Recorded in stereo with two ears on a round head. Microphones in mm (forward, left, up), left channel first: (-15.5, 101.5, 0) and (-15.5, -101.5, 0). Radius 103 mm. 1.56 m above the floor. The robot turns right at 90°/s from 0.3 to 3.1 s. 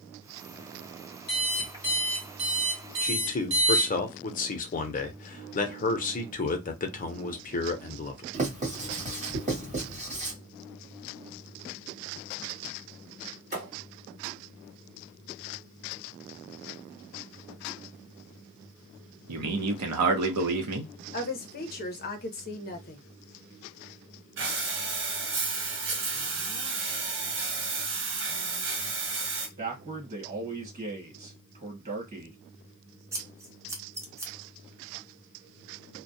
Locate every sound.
1.3 s an alarm clock: 120° left, 1.2 m; by 3.9 s 75° right, 1.2 m
3.0 s a man speaking: 45° left (ahead or behind), 0.7 m; by 8.2 s 35° left (ahead or behind), 0.7 m
8.3 s writing: 30° right (ahead or behind), 1.5 m
13.5 s a thud: 35° right (ahead or behind), 1.8 m
19.3 s a man speaking: 75° right (ahead or behind), 0.7 m
21.1 s a woman speaking: 40° left (ahead or behind), 0.6 m
24.4 s breathing: 55° right (ahead or behind), 1.1 m
29.6 s a man speaking: 30° right (ahead or behind), 1.2 m
33.1 s scissors: 10° right (ahead or behind), 0.5 m